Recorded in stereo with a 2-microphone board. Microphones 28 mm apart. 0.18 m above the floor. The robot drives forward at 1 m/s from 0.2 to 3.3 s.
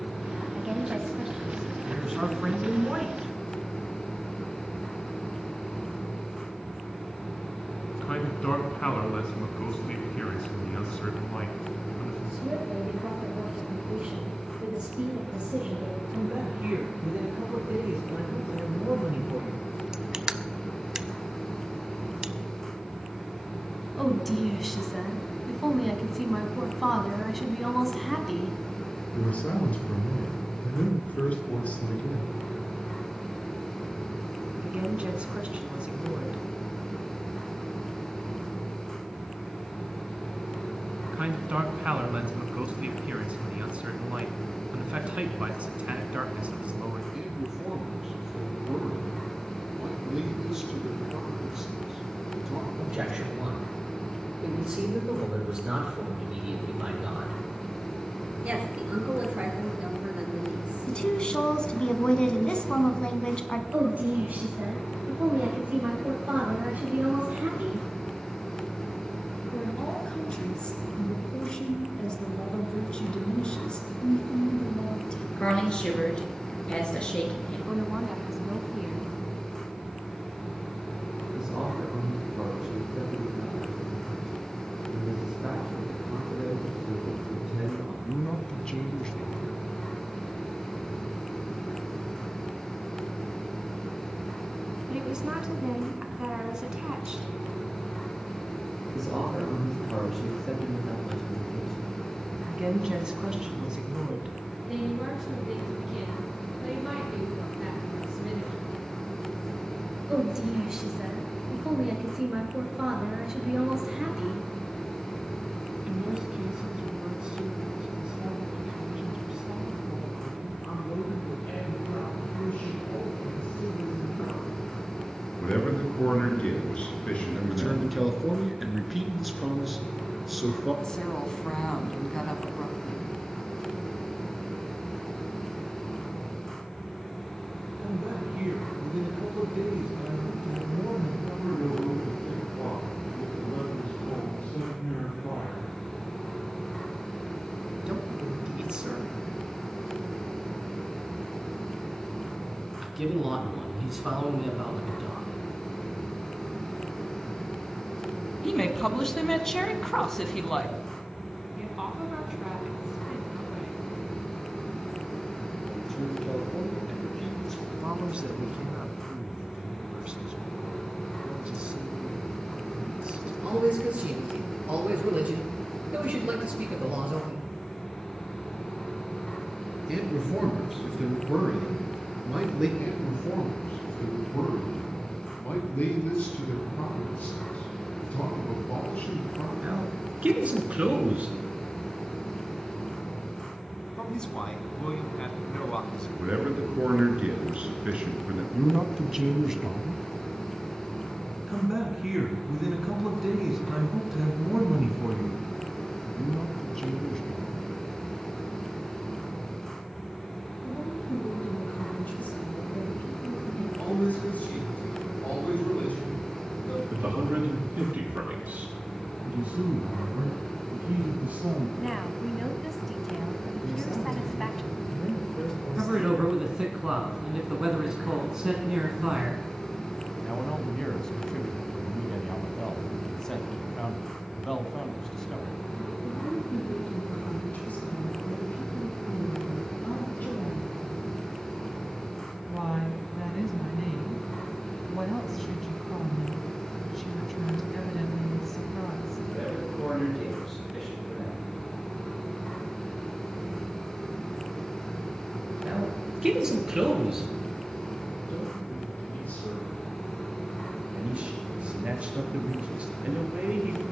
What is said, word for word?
Again, chest questions. Here's our friend in white. Kind of dark pallor lets him a ghostly appearance in the uncertain light. Swiftly, the prophet worked to completion, with the speed of precision. Come back here within a couple of days, and I hope to have more money for you. Oh dear, she said. If only I could see my poor father, I should be almost happy. There was silence for a minute, and then the first voice said again. Again, Jed's question was ignored. A kind of dark pallor lends him a ghostly appearance in the uncertain light, an effect heightened by the satanic darkness of his lower... And reformers, if they were, might lead this to the proper instance. Objection one. It would seem that the woman was not formed immediately by God. Yes, the uncle a trifle younger than the niece. The two shoals to be avoided in this form of language are... Oh dear, she said. If only I could see my poor father, I should be almost happy. For in all countries, in proportion as the love of virtue diminishes, we find the love of terror. Carney shivered and passed a shaking hand. Onawandah has no fear. This offer on his part she accepted without hesitation, and was dispatched with a confidential servant to attend on. You're not the jailer's daughter? But it was not to them that I was attached. This offer on his part she accepted without much hesitation. Again, Jed's question was ignored. They knew where to begin to begin. They might be for a fact that I submitted to my father, said Graham. Oh dear, she said. If only I could see my poor father, I should be almost happy. In most cases, words suitable to the several occasions were seldom forthcoming. I'm loaded with every obligation, always silver in the mouth. Whatever the coroner did was sufficient. I returned to California and repeated this promise so far. Cyril frowned and got up abruptly. Come back here within a couple of days, and I hope to have more money. Cover will move at three o'clock. If the weather is cold, set up near a fire. Don't know indeed, sir. I've given Lawton one. He's following me about like a dog. He may publish them at Charing Cross if he liked. Get off of our track and spin our way. I return to California and repeat this. Follows that we cannot prove that the universe is real, or is a symbol of mist. Always Christianity, always religion. No, we should like to speak of the laws only. And reformers, if there were any, might lead and reformers, if there were any, might lead this to their proper sense. The talk of abolishing property. Now, give me some clothes. From his wife, William had no opposition. Whatever the coroner did was sufficient for them. You're not the jailer's daughter? Come back here within a couple of days, and I hope to have more money for you. You're not the jailer's daughter? The woman who lived in the cottage was told that the people of the neighborhood... Always Christianity, always religion. With one hundred fifty francs. It is soon, however, the heat of the sun. Now, we note this detail for the pure satisfaction. Cover it over with a thick cloth, and if the weather is cold, set near a fire. Now, when all the mirrors contributed to illuminating on the bell and sent to the founder, the bell found was discovered. The woman who lived in the cottage was told by the people of the neighborhood of joy. Why, that is my name. What else should you call me? She returned, evidently with surprise. Whatever the coroner did was sufficient for them. Now, give me some clothes. Don't believe me, sir. And he snatched up the riches, and away he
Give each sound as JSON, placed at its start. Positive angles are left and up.
{"t": 0.5, "sound": "a woman speaking", "side_deg": -20, "distance_m": 1.0}
{"t": 1.9, "sound": "a man speaking", "side_deg": -20, "distance_m": 1.5}
{"t": 7.9, "sound": "a man speaking", "side_deg": 35, "distance_m": 1.8}
{"t": 12.3, "sound": "a woman speaking", "side_deg": -40, "distance_m": 3.5}
{"t": 16.1, "sound": "a man speaking", "side_deg": -70, "distance_m": 5.0}
{"t": 19.9, "sound": "crushing", "side_deg": -20, "distance_m": 0.6}
{"t": 24.0, "sound": "a woman speaking", "side_deg": 5, "distance_m": 1.6}
{"t": 29.1, "sound": "a man speaking", "side_deg": 60, "distance_m": 2.5}
{"t": 34.6, "sound": "a woman speaking", "side_deg": -45, "distance_m": 1.5}
{"t": 41.1, "sound": "a man speaking", "side_deg": -45, "distance_m": 1.4}
{"t": 47.1, "sound": "a man speaking", "side_deg": -15, "distance_m": 5.0}
{"t": 52.8, "sound": "a man speaking", "side_deg": -25, "distance_m": 6.0}
{"t": 58.4, "sound": "a woman speaking", "side_deg": -50, "distance_m": 4.0}
{"t": 60.9, "sound": "a woman speaking", "side_deg": 35, "distance_m": 1.2}
{"t": 63.7, "sound": "a woman speaking", "side_deg": -70, "distance_m": 5.5}
{"t": 69.5, "sound": "a woman speaking", "side_deg": 35, "distance_m": 2.0}
{"t": 75.4, "sound": "a woman speaking", "side_deg": 35, "distance_m": 3.0}
{"t": 77.7, "sound": "a woman speaking", "side_deg": -10, "distance_m": 1.5}
{"t": 81.3, "sound": "a man speaking", "side_deg": -15, "distance_m": 3.0}
{"t": 88.0, "sound": "a man speaking", "side_deg": 30, "distance_m": 1.1}
{"t": 94.9, "sound": "a woman speaking", "side_deg": -25, "distance_m": 1.9}
{"t": 98.9, "sound": "a man speaking", "side_deg": 5, "distance_m": 6.0}
{"t": 102.5, "sound": "a woman speaking", "side_deg": -25, "distance_m": 1.4}
{"t": 104.6, "sound": "a woman speaking", "side_deg": -15, "distance_m": 3.5}
{"t": 110.1, "sound": "a woman speaking", "side_deg": -15, "distance_m": 3.0}
{"t": 115.9, "sound": "a woman speaking", "side_deg": -30, "distance_m": 1.6}
{"t": 120.6, "sound": "a man speaking", "side_deg": 70, "distance_m": 5.5}
{"t": 125.4, "sound": "a man speaking", "side_deg": 45, "distance_m": 3.0}
{"t": 127.3, "sound": "a man speaking", "side_deg": 0, "distance_m": 2.0}
{"t": 130.8, "sound": "a woman speaking", "side_deg": 25, "distance_m": 1.5}
{"t": 137.8, "sound": "a man speaking", "side_deg": -40, "distance_m": 4.5}
{"t": 141.2, "sound": "a man speaking", "side_deg": 55, "distance_m": 8.5}
{"t": 147.9, "sound": "a man speaking", "side_deg": -35, "distance_m": 2.0}
{"t": 152.8, "sound": "a man speaking", "side_deg": -5, "distance_m": 2.5}
{"t": 158.4, "sound": "a woman speaking", "side_deg": 15, "distance_m": 1.2}
{"t": 161.6, "sound": "a woman speaking", "side_deg": -20, "distance_m": 2.0}
{"t": 165.7, "sound": "a man speaking", "side_deg": 15, "distance_m": 4.5}
{"t": 167.7, "sound": "a man speaking", "side_deg": -40, "distance_m": 1.4}
{"t": 173.4, "sound": "a man speaking", "side_deg": -55, "distance_m": 4.5}
{"t": 179.9, "sound": "a man speaking", "side_deg": -10, "distance_m": 3.5}
{"t": 182.8, "sound": "a man speaking", "side_deg": 70, "distance_m": 4.5}
{"t": 189.6, "sound": "a man speaking", "side_deg": -55, "distance_m": 2.5}
{"t": 194.0, "sound": "a man speaking", "side_deg": 30, "distance_m": 1.4}
{"t": 196.2, "sound": "a man speaking", "side_deg": -45, "distance_m": 2.0}
{"t": 198.5, "sound": "a man speaking", "side_deg": -15, "distance_m": 1.1}
{"t": 201.5, "sound": "a man speaking", "side_deg": -10, "distance_m": 2.5}
{"t": 206.1, "sound": "a man speaking", "side_deg": 20, "distance_m": 1.2}
{"t": 210.6, "sound": "a woman speaking", "side_deg": 70, "distance_m": 5.5}
{"t": 213.8, "sound": "a man speaking", "side_deg": 80, "distance_m": 8.0}
{"t": 216.9, "sound": "a man speaking", "side_deg": -75, "distance_m": 6.5}
{"t": 219.2, "sound": "a man speaking", "side_deg": -70, "distance_m": 6.0}
{"t": 221.8, "sound": "a woman speaking", "side_deg": 5, "distance_m": 1.3}
{"t": 223.6, "sound": "a man speaking", "side_deg": 20, "distance_m": 3.5}
{"t": 225.8, "sound": "a man speaking", "side_deg": -20, "distance_m": 1.9}
{"t": 230.2, "sound": "a man speaking", "side_deg": 20, "distance_m": 1.2}
{"t": 236.0, "sound": "a woman speaking", "side_deg": 75, "distance_m": 5.5}
{"t": 242.5, "sound": "a woman speaking", "side_deg": 10, "distance_m": 1.1}
{"t": 249.3, "sound": "a man speaking", "side_deg": 25, "distance_m": 6.5}
{"t": 255.6, "sound": "a man speaking", "side_deg": -20, "distance_m": 3.0}
{"t": 258.3, "sound": "a man speaking", "side_deg": 70, "distance_m": 7.5}
{"t": 260.9, "sound": "a man speaking", "side_deg": -50, "distance_m": 3.5}